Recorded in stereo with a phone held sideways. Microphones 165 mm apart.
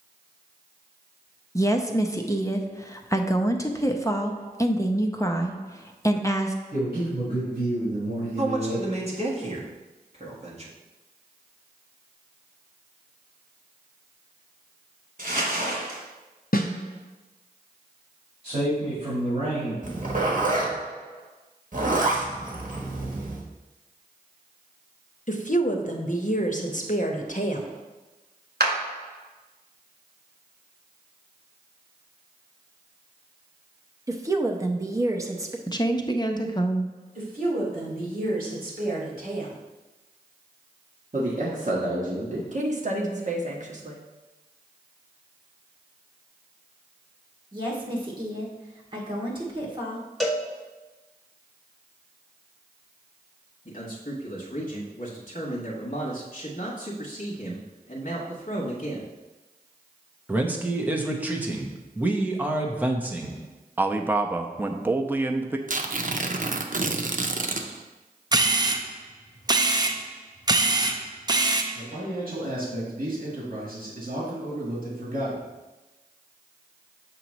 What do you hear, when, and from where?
1.6 s a woman speaking: 20° left (ahead or behind), 0.5 m
6.7 s a man speaking: 60° right (ahead or behind), 3 m
8.4 s a man speaking: 40° right (ahead or behind), 1.5 m
15.2 s crumpling: 60° right (ahead or behind), 2 m
16.5 s a snare drum: 65° left (ahead or behind), 0.7 m
18.4 s a man speaking: 40° right (ahead or behind), 3.5 m
19.8 s a zipper: 55° right (ahead or behind), 1.3 m
25.3 s a woman speaking: 55° left (ahead or behind), 0.8 m
28.6 s a clap: 80° right, 2 m
34.1 s a woman speaking: 20° right (ahead or behind), 0.6 m
35.7 s a woman speaking: 25° left (ahead or behind), 0.5 m
37.1 s a woman speaking: 60° right (ahead or behind), 2.5 m
41.1 s a man speaking: 55° right (ahead or behind), 1.3 m
42.5 s a woman speaking: 50° right (ahead or behind), 1.2 m
47.5 s a woman speaking: 30° right (ahead or behind), 1.7 m
50.2 s a cowbell: centre (ahead or behind), 1.5 m
53.6 s a man speaking: 50° left (ahead or behind), 1.5 m
60.3 s a man speaking: 10° right (ahead or behind), 0.8 m
63.8 s a man speaking: 10° right (ahead or behind), 0.5 m
65.7 s tearing paper: 55° right (ahead or behind), 0.5 m
68.3 s a camera shutter: 25° right (ahead or behind), 0.5 m
71.7 s a man speaking: 60° right (ahead or behind), 1.8 m